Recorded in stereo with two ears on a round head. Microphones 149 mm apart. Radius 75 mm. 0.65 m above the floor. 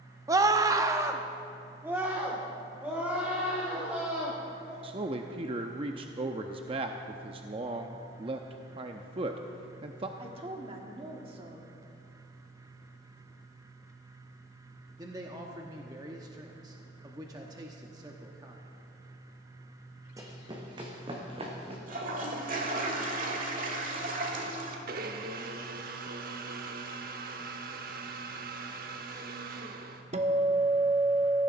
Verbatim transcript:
Slowly, Peter reached over his back with his long left hind foot and thought. I told Matt to know it, so. Then they offered me various drinks, of which I tasted several kinds.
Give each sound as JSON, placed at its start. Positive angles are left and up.
{"t": 0.3, "sound": "a scream", "side_deg": -20, "distance_m": 0.6}
{"t": 4.8, "sound": "a man speaking", "side_deg": -30, "distance_m": 0.6}
{"t": 10.2, "sound": "a woman speaking", "side_deg": -35, "distance_m": 1.6}
{"t": 15.0, "sound": "a man speaking", "side_deg": -25, "distance_m": 1.0}
{"t": 20.2, "sound": "running footsteps", "side_deg": -20, "distance_m": 2.0}
{"t": 21.9, "sound": "a toilet flushing", "side_deg": -55, "distance_m": 1.6}
{"t": 24.9, "sound": "a blender", "side_deg": -60, "distance_m": 0.9}
{"t": 30.1, "sound": "a guitar", "side_deg": -40, "distance_m": 0.8}